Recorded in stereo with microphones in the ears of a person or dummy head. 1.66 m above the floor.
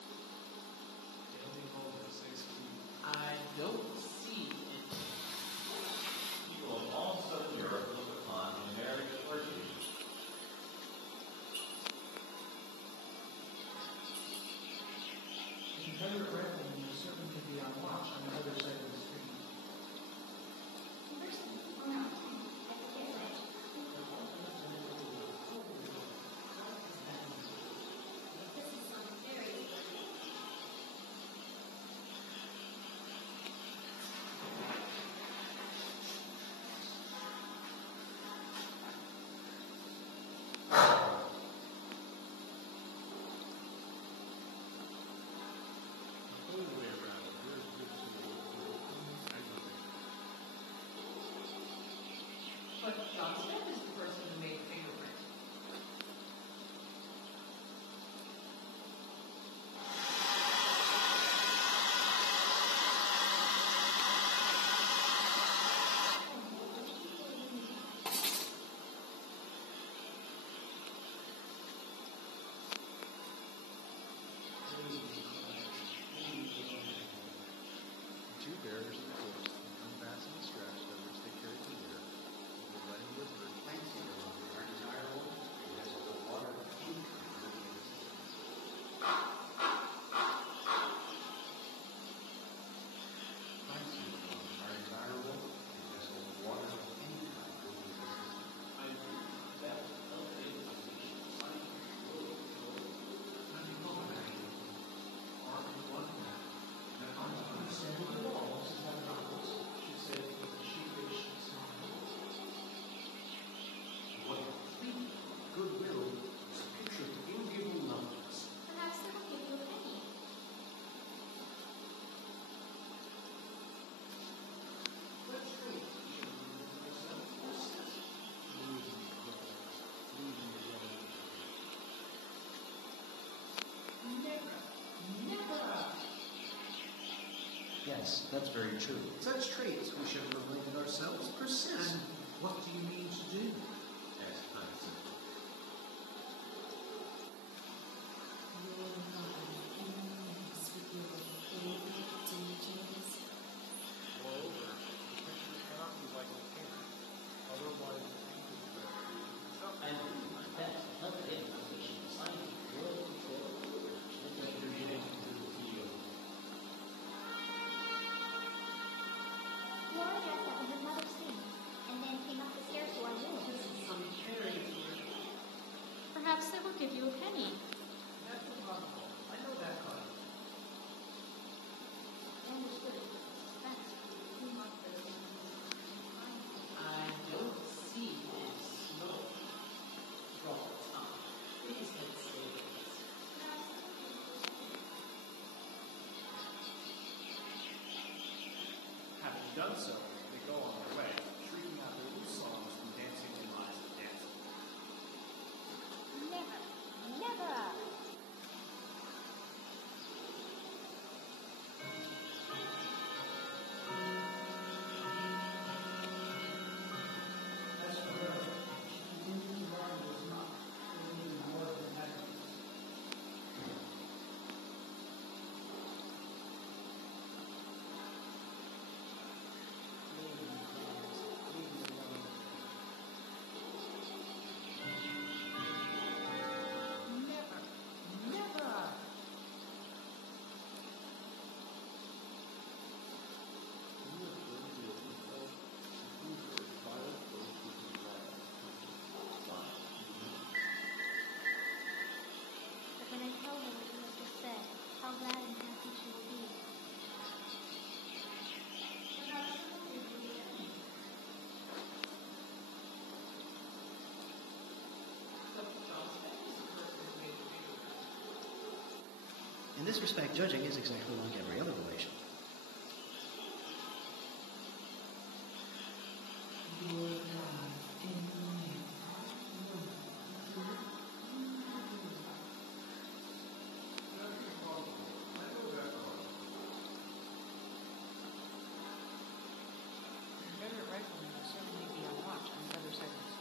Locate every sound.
1.3 s a man speaking: 65° right (ahead or behind), 2.0 m; by 2.9 s 50° right (ahead or behind), 1.1 m
3.0 s a woman speaking: 25° left (ahead or behind), 1.1 m
4.9 s singing: centre (ahead or behind), 1.1 m
6.5 s a man speaking: 40° right (ahead or behind), 1.8 m
9.8 s a clink: 10° right (ahead or behind), 2.5 m
15.8 s a woman speaking: 20° left (ahead or behind), 1.4 m
21.1 s a woman speaking: 55° right (ahead or behind), 1.9 m
23.9 s a man speaking: 50° left (ahead or behind), 1.5 m
28.6 s a woman speaking: 40° right (ahead or behind), 1.8 m
33.9 s a squeak: 10° left (ahead or behind), 1.6 m
40.7 s breathing: 65° left (ahead or behind), 1.0 m
46.3 s a man speaking: 70° right (ahead or behind), 0.5 m
52.8 s a woman speaking: 40° left (ahead or behind), 1.7 m
59.8 s a hair dryer: 85° left, 1.0 m
66.3 s a woman speaking: 5° left (ahead or behind), 2.5 m
68.0 s writing: 5° left (ahead or behind), 0.7 m
74.6 s a man speaking: 50° right (ahead or behind), 2 m
78.3 s a man speaking: centre (ahead or behind), 0.6 m
83.7 s a man speaking: 10° left (ahead or behind), 2.5 m
89.0 s a clap: 40° left (ahead or behind), 2.0 m
93.7 s a man speaking: 30° left (ahead or behind), 1.6 m
98.8 s a man speaking: 10° left (ahead or behind), 2.5 m
103.5 s a man speaking: 20° left (ahead or behind), 1.6 m
107.2 s a woman speaking: 5° right (ahead or behind), 1.7 m
114.2 s a man speaking: 55° left (ahead or behind), 1.5 m
118.7 s a woman speaking: 65° left (ahead or behind), 1.1 m
125.2 s a man speaking: 10° left (ahead or behind), 2 m
128.5 s a man speaking: 40° right (ahead or behind), 0.5 m
134.0 s a woman speaking: 45° right (ahead or behind), 1.0 m
137.8 s a man speaking: 25° left (ahead or behind), 1.2 m
139.2 s a man speaking: 70° right (ahead or behind), 0.8 m
141.8 s a man speaking: 75° right (ahead or behind), 0.6 m
148.5 s a woman speaking: 80° right, 1.3 m
154.1 s a man speaking: 10° left (ahead or behind), 0.9 m
159.8 s a man speaking: 15° left (ahead or behind), 1.3 m
164.4 s a man speaking: 85° right, 2 m
167.2 s a trumpet: 35° right (ahead or behind), 1.7 m
169.9 s a woman speaking: 20° left (ahead or behind), 0.5 m
173.4 s a woman speaking: 15° right (ahead or behind), 1.0 m
176.2 s a woman speaking: 70° left (ahead or behind), 0.7 m
178.2 s a man speaking: 15° right (ahead or behind), 1.4 m
182.4 s a woman speaking: 65° left (ahead or behind), 1.2 m
186.8 s a woman speaking: 35° left (ahead or behind), 1.6 m
193.3 s a woman speaking: 65° right (ahead or behind), 2.5 m
199.2 s a man speaking: 55° right (ahead or behind), 0.7 m
206.1 s a woman speaking: centre (ahead or behind), 0.5 m
211.4 s ticking: 5° right (ahead or behind), 1.2 m
217.8 s a man speaking: 40° right (ahead or behind), 1.4 m
223.6 s a thud: 45° left (ahead or behind), 2 m
230.1 s a man speaking: 20° left (ahead or behind), 1.4 m
234.4 s ticking: 20° left (ahead or behind), 3.5 m
237.1 s a woman speaking: 75° left (ahead or behind), 0.5 m
244.0 s a man speaking: 25° right (ahead or behind), 0.6 m
250.5 s an alarm: 75° right (ahead or behind), 0.9 m
253.0 s a woman speaking: 5° left (ahead or behind), 0.6 m
259.2 s a woman speaking: 30° right (ahead or behind), 3 m
265.5 s a woman speaking: 80° right, 1.9 m
269.8 s a man speaking: 55° right (ahead or behind), 0.6 m
276.7 s a woman speaking: 45° left (ahead or behind), 1.4 m
279.0 s a woman speaking: 70° right (ahead or behind), 0.8 m
284.1 s a man speaking: 65° right (ahead or behind), 1.4 m
290.4 s a woman speaking: 5° left (ahead or behind), 0.7 m